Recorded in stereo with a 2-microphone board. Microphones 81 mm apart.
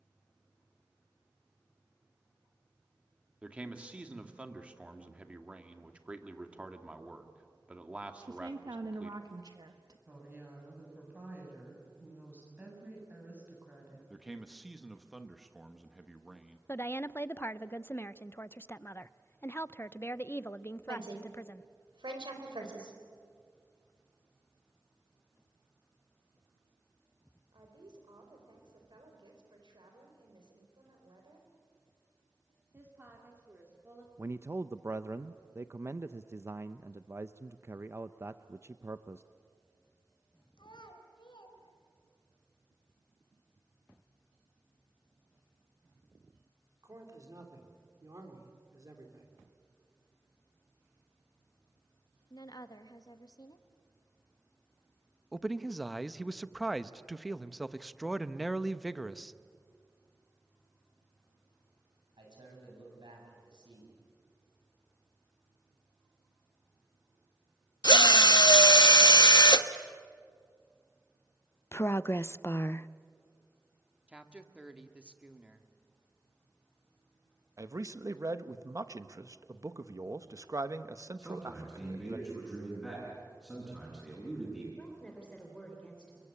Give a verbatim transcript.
There came a season of thunderstorms and heavy rain, which greatly retarded my work, but at last the raft was completed. In a rocking chair. Oh yeah, the proprietor who knows every aristocrat. There came a season of thunderstorms and heavy rain. So Diana played the part of a good Samaritan towards her stepmother, and helped her to bear the evil of being thrust into prison. Francesca versus. Are these all the thanks the fellow gets for traveling in this inclement weather? His projects were exposed. When he told the brethren, they commended his design and advised him to carry out that which he purposed. Corinth is nothing. The army is everything. None other has ever seen it? Opening his eyes, he was surprised to feel himself extraordinarily vigorous. I turned and looked back at the sea. Progress bar. Chapter thirty, The Schooner. I've recently read with much interest a book of yours describing a Central African village. Sometimes they eluded the... Frank never said a word against him.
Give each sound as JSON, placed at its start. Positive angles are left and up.
{"t": 3.4, "sound": "a man speaking", "side_deg": -15, "distance_m": 2.0}
{"t": 8.2, "sound": "a woman speaking", "side_deg": -60, "distance_m": 1.4}
{"t": 10.1, "sound": "a woman speaking", "side_deg": -25, "distance_m": 8.5}
{"t": 14.1, "sound": "a man speaking", "side_deg": -10, "distance_m": 1.2}
{"t": 16.7, "sound": "a woman speaking", "side_deg": 30, "distance_m": 0.6}
{"t": 20.9, "sound": "a woman speaking", "side_deg": -80, "distance_m": 4.5}
{"t": 27.5, "sound": "a woman speaking", "side_deg": -70, "distance_m": 4.5}
{"t": 32.7, "sound": "a woman speaking", "side_deg": -30, "distance_m": 3.0}
{"t": 34.2, "sound": "a man speaking", "side_deg": -35, "distance_m": 0.6}
{"t": 40.6, "sound": "a child speaking", "side_deg": 85, "distance_m": 4.0}
{"t": 46.8, "sound": "a man speaking", "side_deg": -45, "distance_m": 3.5}
{"t": 52.3, "sound": "a woman speaking", "side_deg": 60, "distance_m": 1.5}
{"t": 55.3, "sound": "a man speaking", "side_deg": -5, "distance_m": 0.8}
{"t": 62.2, "sound": "a man speaking", "side_deg": -85, "distance_m": 8.5}
{"t": 67.8, "sound": "a drill", "side_deg": 65, "distance_m": 0.9}
{"t": 71.7, "sound": "a woman speaking", "side_deg": 35, "distance_m": 0.5}
{"t": 74.1, "sound": "a woman speaking", "side_deg": -15, "distance_m": 1.8}
{"t": 77.6, "sound": "a man speaking", "side_deg": -40, "distance_m": 1.1}
{"t": 81.2, "sound": "a man speaking", "side_deg": -10, "distance_m": 9.0}
{"t": 84.8, "sound": "a woman speaking", "side_deg": 15, "distance_m": 4.0}